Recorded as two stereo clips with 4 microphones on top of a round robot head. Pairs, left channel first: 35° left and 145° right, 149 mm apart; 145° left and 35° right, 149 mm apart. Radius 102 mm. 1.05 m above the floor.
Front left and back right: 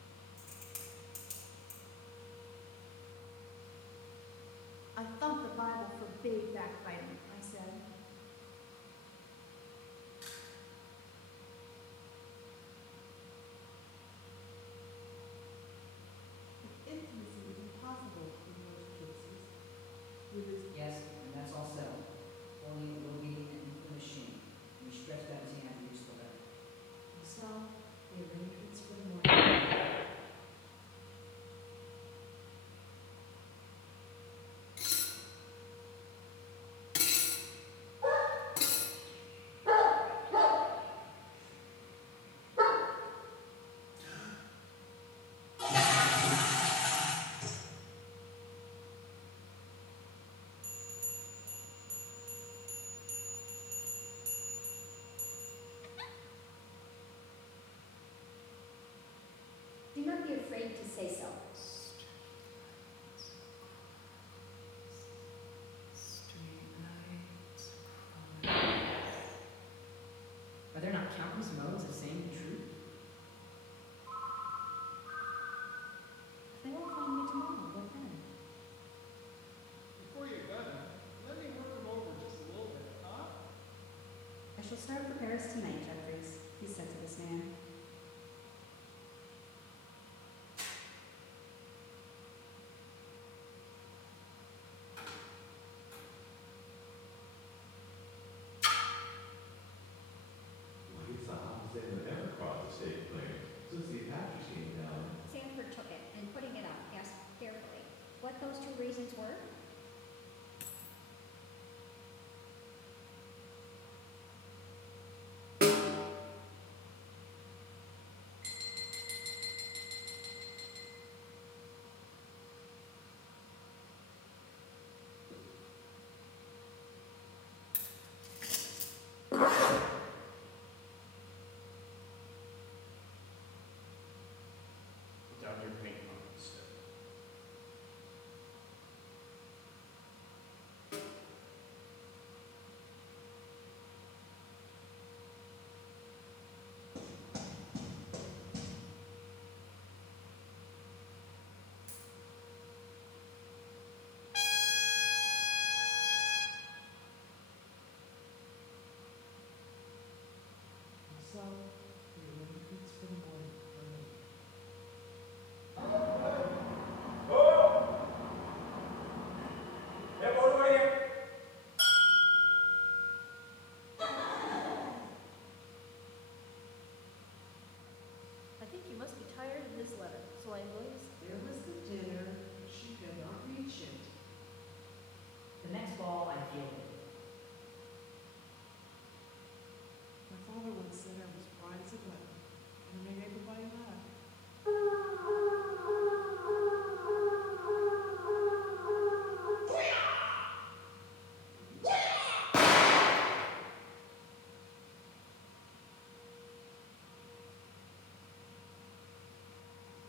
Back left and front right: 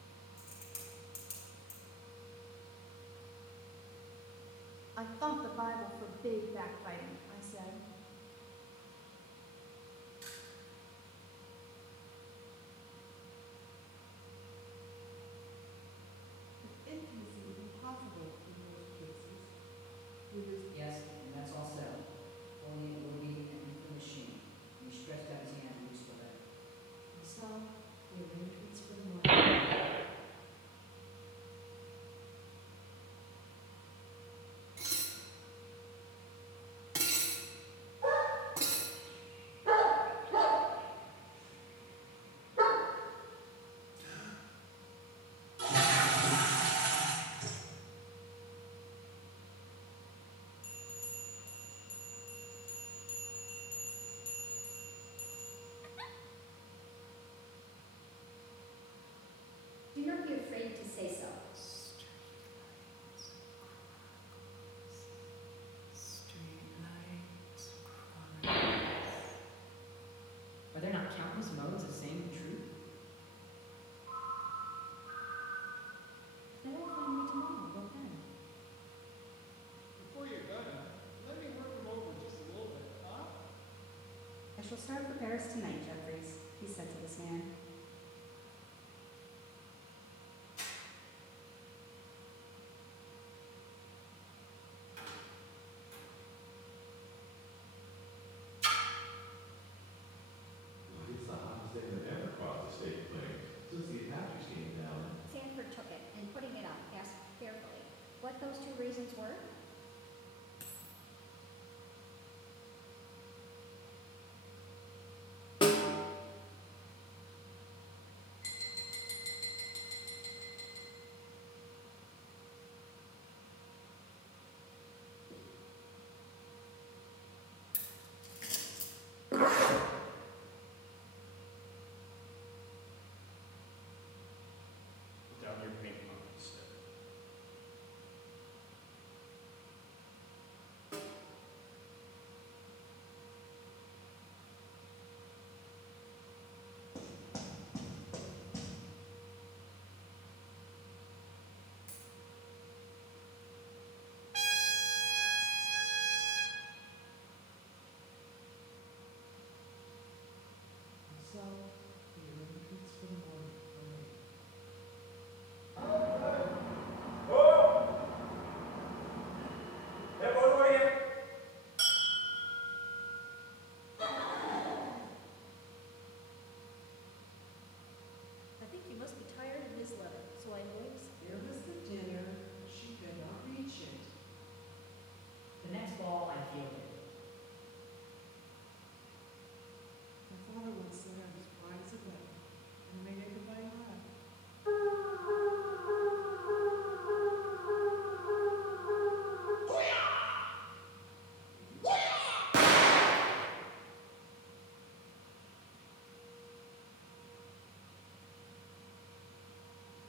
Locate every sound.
0.4 s a crack: 125° left, 3 m
5.0 s a woman speaking: 30° left, 1.3 m
10.2 s chewing: 65° right, 3 m
16.6 s a woman speaking: 5° right, 0.8 m
20.7 s a man speaking: 100° right, 4 m
27.1 s a woman speaking: 90° right, 3 m
29.2 s a gunshot: 5° left, 0.6 m
34.8 s dishes clattering: 35° left, 0.8 m
38.0 s a dog barking: 85° right, 1.1 m
44.0 s a gasp: 75° right, 3.5 m
45.6 s a toilet flushing: 50° right, 0.9 m
50.6 s a bell: 160° right, 1.0 m
55.8 s a giggle: 65° left, 0.6 m
60.0 s a woman speaking: 65° right, 2 m
61.5 s whispering: 50° left, 1.2 m
68.4 s a gunshot: 155° right, 2.5 m
70.7 s a man speaking: 170° right, 2.0 m
74.0 s a ringtone: 70° right, 3.5 m
76.5 s a woman speaking: 50° right, 1.2 m
80.0 s a woman speaking: 95° left, 1.9 m
84.6 s a woman speaking: 65° left, 1.3 m
90.6 s crumpling: 170° right, 3 m
95.0 s a cupboard door: 85° right, 2.5 m
98.6 s a splash: 15° left, 0.9 m
100.9 s a man speaking: 80° right, 3 m
105.3 s a woman speaking: 15° left, 1.0 m
110.6 s a dropped coin: 75° left, 0.6 m
115.6 s a snare drum: 160° right, 0.9 m
118.4 s tapping: 150° right, 1.4 m
125.3 s writing: 170° right, 2.5 m
127.7 s scissors: 120° left, 1.5 m
129.3 s a zipper: 15° right, 0.6 m
135.3 s a man speaking: 160° left, 2.5 m
140.9 s a snare drum: 35° left, 1.3 m
146.9 s knocking: 145° right, 1.6 m
151.9 s a dropped coin: 135° right, 1.5 m
154.3 s a trumpet: straight ahead, 0.6 m
161.1 s a woman speaking: 75° right, 0.9 m
165.8 s a shout: 145° right, 3.5 m
171.8 s a bell: 75° right, 2.5 m
174.0 s laughter: 125° left, 1.7 m
178.6 s a woman speaking: 135° left, 0.9 m
181.2 s a woman speaking: 145° left, 2.5 m
185.6 s a man speaking: 150° left, 3.5 m
190.3 s a woman speaking: 55° right, 1.4 m
194.7 s an alarm: 145° left, 1.3 m
199.7 s a shout: 160° right, 1.6 m
202.5 s an explosion: 45° right, 0.9 m